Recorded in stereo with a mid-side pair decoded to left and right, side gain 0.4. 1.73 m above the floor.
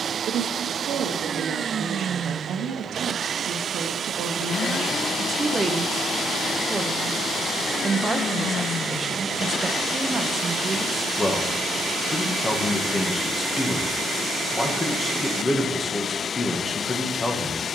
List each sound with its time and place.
0.3 s a woman speaking: 70° right, 1.2 m
5.2 s a woman speaking: 30° right, 1.1 m
11.2 s a man speaking: 25° left, 1.8 m